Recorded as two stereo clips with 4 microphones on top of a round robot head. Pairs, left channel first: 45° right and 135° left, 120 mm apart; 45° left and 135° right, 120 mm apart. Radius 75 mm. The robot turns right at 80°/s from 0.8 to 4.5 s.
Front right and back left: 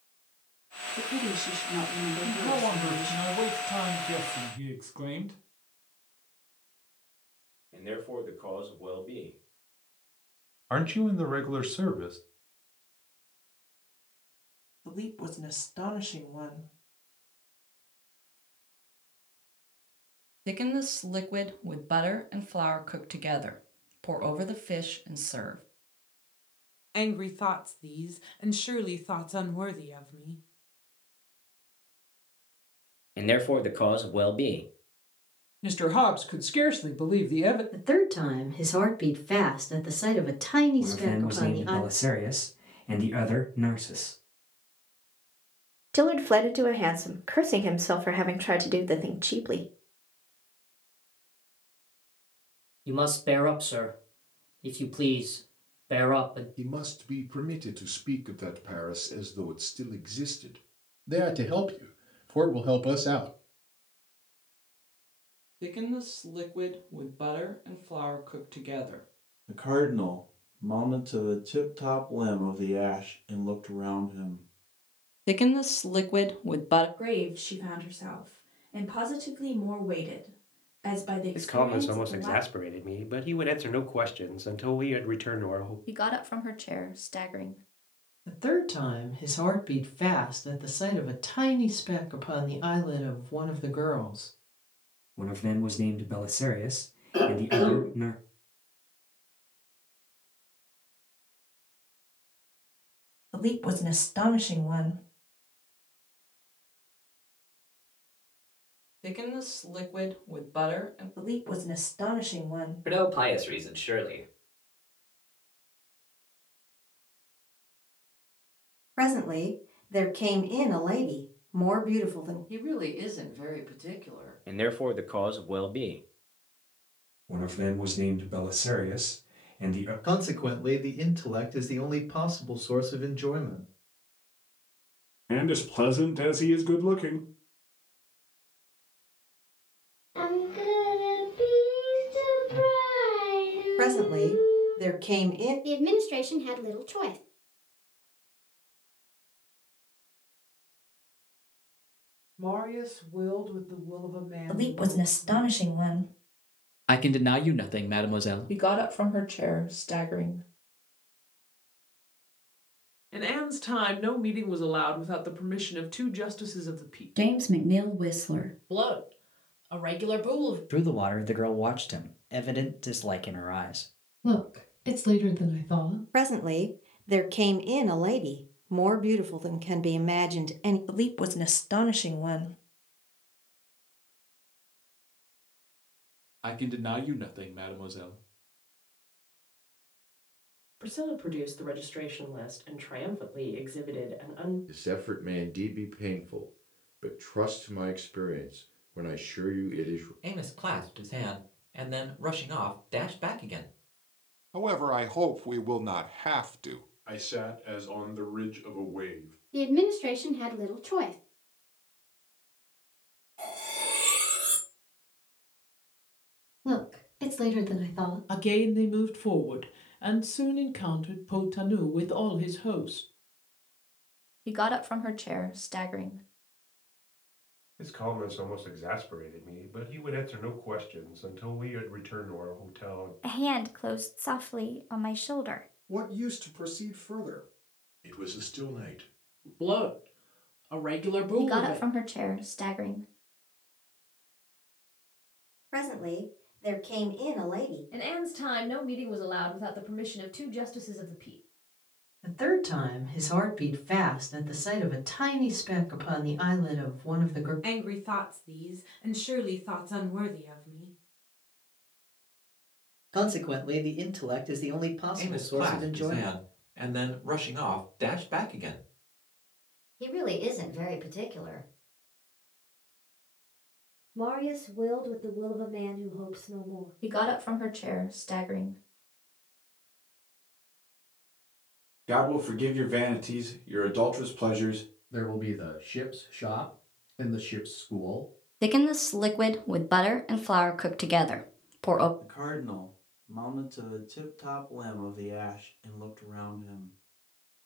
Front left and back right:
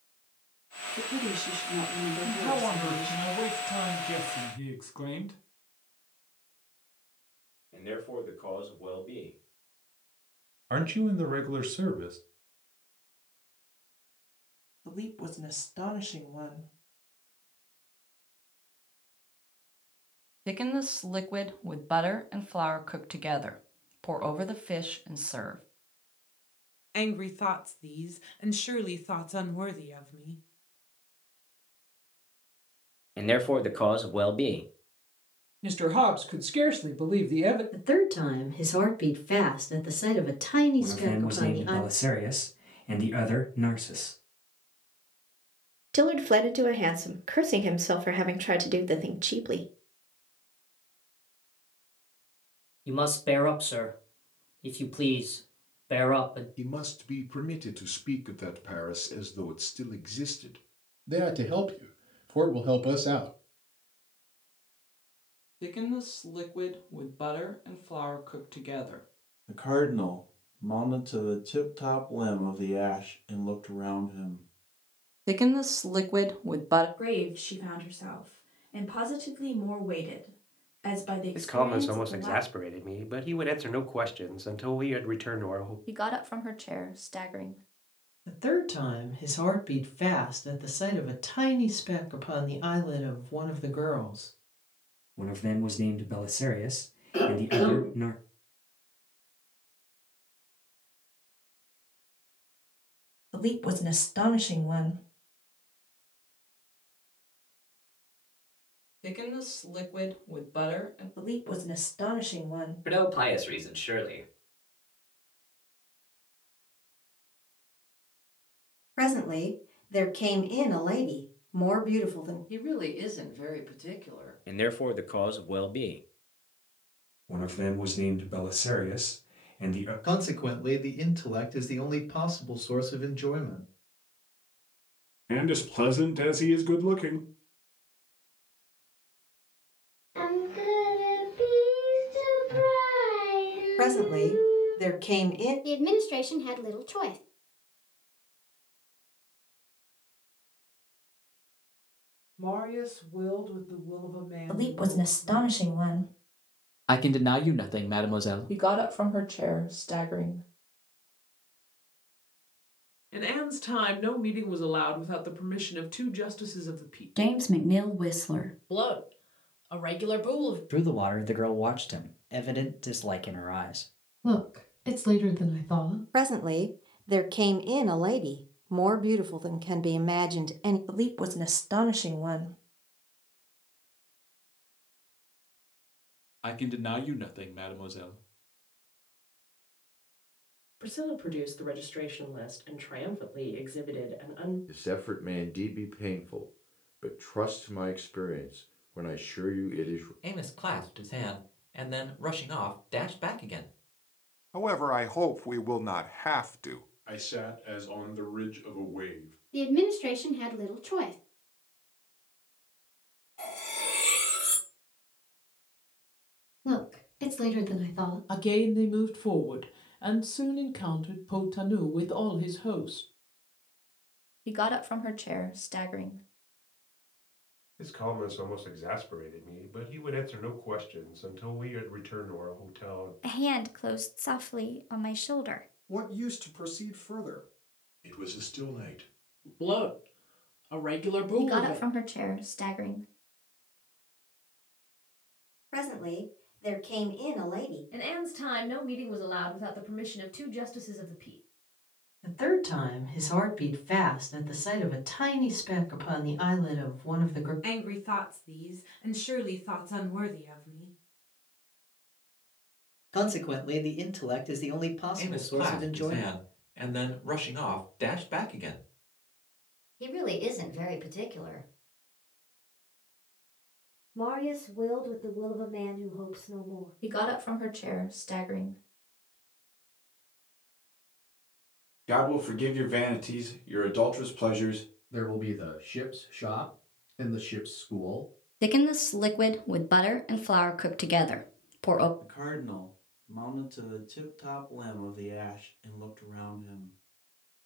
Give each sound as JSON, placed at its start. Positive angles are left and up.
{"t": 0.9, "sound": "a woman speaking", "azimuth_deg": 150, "distance_m": 3.5}
{"t": 2.2, "sound": "a man speaking", "azimuth_deg": -85, "distance_m": 1.8}
{"t": 7.7, "sound": "a man speaking", "azimuth_deg": 65, "distance_m": 2.5}
{"t": 10.7, "sound": "a man speaking", "azimuth_deg": -140, "distance_m": 1.0}
{"t": 14.8, "sound": "a woman speaking", "azimuth_deg": 10, "distance_m": 1.7}
{"t": 20.5, "sound": "a woman speaking", "azimuth_deg": 145, "distance_m": 0.7}
{"t": 26.9, "sound": "a woman speaking", "azimuth_deg": 10, "distance_m": 0.7}
{"t": 33.2, "sound": "a man speaking", "azimuth_deg": -40, "distance_m": 0.8}
{"t": 35.6, "sound": "a woman speaking", "azimuth_deg": -85, "distance_m": 1.0}
{"t": 37.7, "sound": "a woman speaking", "azimuth_deg": 40, "distance_m": 1.8}
{"t": 40.8, "sound": "a man speaking", "azimuth_deg": 35, "distance_m": 2.5}
{"t": 45.9, "sound": "a woman speaking", "azimuth_deg": -155, "distance_m": 0.7}
{"t": 52.9, "sound": "a man speaking", "azimuth_deg": 85, "distance_m": 1.8}
{"t": 56.6, "sound": "a man speaking", "azimuth_deg": 80, "distance_m": 0.8}
{"t": 61.1, "sound": "a man speaking", "azimuth_deg": -170, "distance_m": 0.8}
{"t": 65.6, "sound": "a woman speaking", "azimuth_deg": 90, "distance_m": 0.9}
{"t": 69.5, "sound": "a man speaking", "azimuth_deg": 90, "distance_m": 1.7}
{"t": 75.3, "sound": "a woman speaking", "azimuth_deg": -70, "distance_m": 0.6}
{"t": 77.0, "sound": "a woman speaking", "azimuth_deg": 70, "distance_m": 2.0}
{"t": 81.3, "sound": "a man speaking", "azimuth_deg": -45, "distance_m": 0.8}
{"t": 85.9, "sound": "a woman speaking", "azimuth_deg": -45, "distance_m": 0.7}
{"t": 88.3, "sound": "a woman speaking", "azimuth_deg": 10, "distance_m": 1.3}
{"t": 95.2, "sound": "a man speaking", "azimuth_deg": 30, "distance_m": 2.0}
{"t": 97.1, "sound": "a cough", "azimuth_deg": 75, "distance_m": 3.0}
{"t": 103.3, "sound": "a woman speaking", "azimuth_deg": 35, "distance_m": 2.0}
{"t": 109.0, "sound": "a woman speaking", "azimuth_deg": 45, "distance_m": 2.5}
{"t": 111.2, "sound": "a woman speaking", "azimuth_deg": 60, "distance_m": 2.0}
{"t": 112.8, "sound": "a man speaking", "azimuth_deg": 60, "distance_m": 3.0}
{"t": 119.0, "sound": "a woman speaking", "azimuth_deg": 60, "distance_m": 1.7}
{"t": 122.5, "sound": "a woman speaking", "azimuth_deg": 60, "distance_m": 2.0}
{"t": 124.5, "sound": "a man speaking", "azimuth_deg": 55, "distance_m": 0.6}
{"t": 127.3, "sound": "a man speaking", "azimuth_deg": 90, "distance_m": 1.7}
{"t": 130.0, "sound": "a man speaking", "azimuth_deg": 30, "distance_m": 1.8}
{"t": 135.3, "sound": "a man speaking", "azimuth_deg": 25, "distance_m": 1.0}
{"t": 140.2, "sound": "singing", "azimuth_deg": 10, "distance_m": 1.4}
{"t": 143.8, "sound": "a woman speaking", "azimuth_deg": 85, "distance_m": 1.3}
{"t": 145.6, "sound": "a woman speaking", "azimuth_deg": 100, "distance_m": 1.2}
{"t": 152.4, "sound": "a woman speaking", "azimuth_deg": 75, "distance_m": 2.5}
{"t": 154.5, "sound": "a woman speaking", "azimuth_deg": -15, "distance_m": 1.5}
{"t": 156.9, "sound": "a man speaking", "azimuth_deg": -15, "distance_m": 0.5}
{"t": 158.5, "sound": "a woman speaking", "azimuth_deg": -25, "distance_m": 1.3}
{"t": 163.1, "sound": "a woman speaking", "azimuth_deg": 45, "distance_m": 1.3}
{"t": 167.2, "sound": "a woman speaking", "azimuth_deg": 120, "distance_m": 1.0}
{"t": 168.7, "sound": "a woman speaking", "azimuth_deg": 90, "distance_m": 1.5}
{"t": 170.7, "sound": "a man speaking", "azimuth_deg": 0, "distance_m": 0.7}
{"t": 174.2, "sound": "a woman speaking", "azimuth_deg": -40, "distance_m": 1.6}
{"t": 176.1, "sound": "a woman speaking", "azimuth_deg": 170, "distance_m": 0.5}
{"t": 180.9, "sound": "a woman speaking", "azimuth_deg": -70, "distance_m": 0.6}
{"t": 186.4, "sound": "a man speaking", "azimuth_deg": 80, "distance_m": 1.0}
{"t": 190.8, "sound": "a woman speaking", "azimuth_deg": 60, "distance_m": 3.5}
{"t": 194.7, "sound": "a man speaking", "azimuth_deg": 120, "distance_m": 0.7}
{"t": 200.2, "sound": "a man speaking", "azimuth_deg": 90, "distance_m": 1.3}
{"t": 204.5, "sound": "a man speaking", "azimuth_deg": 110, "distance_m": 0.6}
{"t": 207.1, "sound": "a man speaking", "azimuth_deg": 50, "distance_m": 2.5}
{"t": 209.5, "sound": "a woman speaking", "azimuth_deg": 75, "distance_m": 3.0}
{"t": 213.4, "sound": "cutlery clinking", "azimuth_deg": 80, "distance_m": 4.0}
{"t": 216.7, "sound": "a woman speaking", "azimuth_deg": 50, "distance_m": 3.0}
{"t": 218.3, "sound": "a woman speaking", "azimuth_deg": -10, "distance_m": 1.1}
{"t": 224.5, "sound": "a woman speaking", "azimuth_deg": 40, "distance_m": 0.8}
{"t": 227.8, "sound": "a man speaking", "azimuth_deg": 35, "distance_m": 2.0}
{"t": 233.2, "sound": "a woman speaking", "azimuth_deg": 35, "distance_m": 0.6}
{"t": 235.9, "sound": "a woman speaking", "azimuth_deg": 85, "distance_m": 2.0}
{"t": 238.0, "sound": "a man speaking", "azimuth_deg": 55, "distance_m": 2.5}
{"t": 239.6, "sound": "a woman speaking", "azimuth_deg": 55, "distance_m": 1.1}
{"t": 241.4, "sound": "a woman speaking", "azimuth_deg": 45, "distance_m": 1.4}
{"t": 245.7, "sound": "a woman speaking", "azimuth_deg": 65, "distance_m": 3.5}
{"t": 247.9, "sound": "a woman speaking", "azimuth_deg": 25, "distance_m": 1.9}
{"t": 252.2, "sound": "a woman speaking", "azimuth_deg": 55, "distance_m": 3.5}
{"t": 257.6, "sound": "a woman speaking", "azimuth_deg": 55, "distance_m": 1.3}
{"t": 263.1, "sound": "a man speaking", "azimuth_deg": 80, "distance_m": 1.2}
{"t": 265.2, "sound": "a man speaking", "azimuth_deg": 75, "distance_m": 2.5}
{"t": 270.0, "sound": "a woman speaking", "azimuth_deg": 35, "distance_m": 2.0}
{"t": 274.1, "sound": "a woman speaking", "azimuth_deg": 90, "distance_m": 2.0}
{"t": 277.0, "sound": "a woman speaking", "azimuth_deg": 40, "distance_m": 2.5}
{"t": 282.1, "sound": "a man speaking", "azimuth_deg": 65, "distance_m": 1.8}
{"t": 285.1, "sound": "a man speaking", "azimuth_deg": 15, "distance_m": 1.7}
{"t": 288.6, "sound": "a woman speaking", "azimuth_deg": 45, "distance_m": 0.7}
{"t": 292.2, "sound": "a man speaking", "azimuth_deg": 25, "distance_m": 1.7}